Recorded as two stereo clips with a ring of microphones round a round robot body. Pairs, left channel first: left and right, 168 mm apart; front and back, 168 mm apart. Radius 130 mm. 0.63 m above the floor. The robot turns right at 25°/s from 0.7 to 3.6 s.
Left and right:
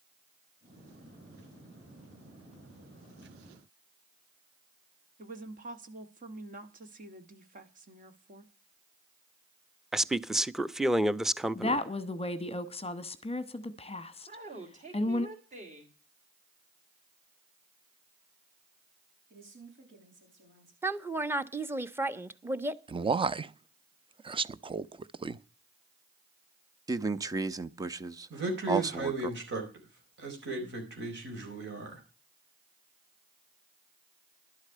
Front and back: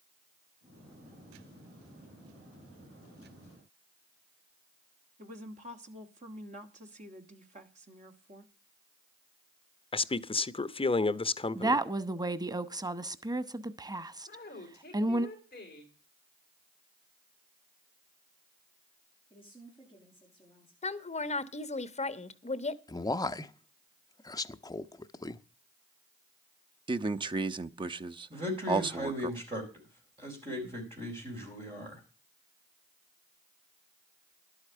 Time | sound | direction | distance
5.2 | a woman speaking | 130° right | 1.5 m
9.9 | a man speaking | 5° right | 0.7 m
11.6 | a woman speaking | 120° left | 1.1 m
14.3 | a woman speaking | 50° right | 3.5 m
19.3 | a woman speaking | 90° right | 8 m
20.8 | a woman speaking | 20° right | 1.0 m
22.9 | a man speaking | 50° right | 0.6 m
26.9 | a man speaking | 145° right | 0.6 m
28.3 | a man speaking | 110° right | 4.5 m